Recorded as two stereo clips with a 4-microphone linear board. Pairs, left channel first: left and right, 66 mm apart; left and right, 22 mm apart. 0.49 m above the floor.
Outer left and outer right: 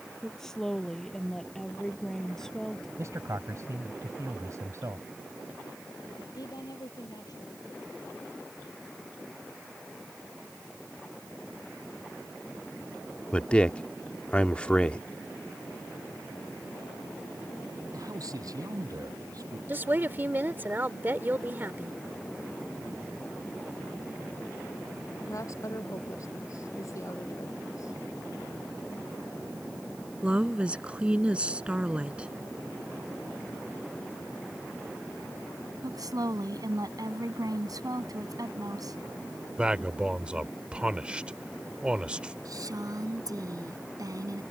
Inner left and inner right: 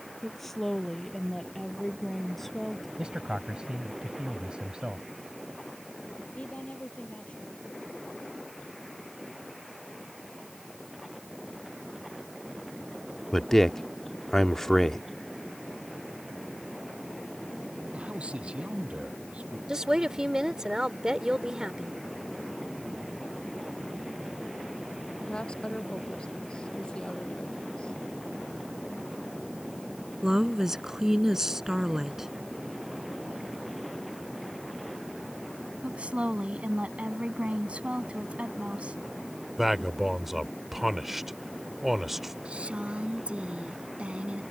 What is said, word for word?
Cook slowly and let every grain swell. Mister Crocker seemed to feel this himself. We've done everything else. But Dick, I'm afraid. The house is yonder. Just wait a few minutes and I'll bet you'll be happy. Perhaps utter hopelessness is the other thing. Love as clean as starlight. Cook slowly and let every grain swell to its utmost. Vagabonds are punished. Honest. Sean D.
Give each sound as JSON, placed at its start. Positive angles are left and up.
{"t": 0.2, "sound": "a woman speaking", "side_deg": 5}
{"t": 3.0, "sound": "a man speaking", "side_deg": -55}
{"t": 6.3, "sound": "a woman speaking", "side_deg": 85}
{"t": 13.3, "sound": "a man speaking", "side_deg": 15}
{"t": 17.9, "sound": "a man speaking", "side_deg": -65}
{"t": 19.7, "sound": "a woman speaking", "side_deg": -30}
{"t": 25.2, "sound": "a woman speaking", "side_deg": 55}
{"t": 30.2, "sound": "a woman speaking", "side_deg": -15}
{"t": 35.8, "sound": "a woman speaking", "side_deg": -70}
{"t": 39.6, "sound": "a man speaking", "side_deg": -15}
{"t": 42.5, "sound": "a woman speaking", "side_deg": -65}